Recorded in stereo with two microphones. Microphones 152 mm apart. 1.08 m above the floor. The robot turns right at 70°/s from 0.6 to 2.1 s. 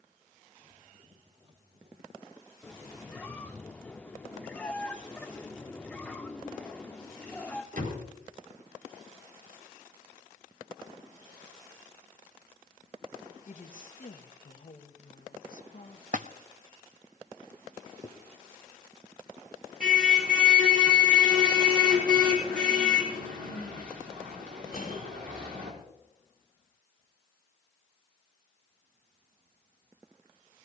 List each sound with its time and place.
2.6 s a squeak: 10° left (ahead or behind), 1.0 m
7.7 s a door slam: 60° right (ahead or behind), 5 m
13.5 s a woman speaking: 60° left (ahead or behind), 1.4 m
16.1 s a splash: 60° right (ahead or behind), 0.7 m
18.0 s a zipper: 20° right (ahead or behind), 1.0 m
19.8 s a car horn: 70° right (ahead or behind), 4.5 m
24.7 s an explosion: 65° left (ahead or behind), 3 m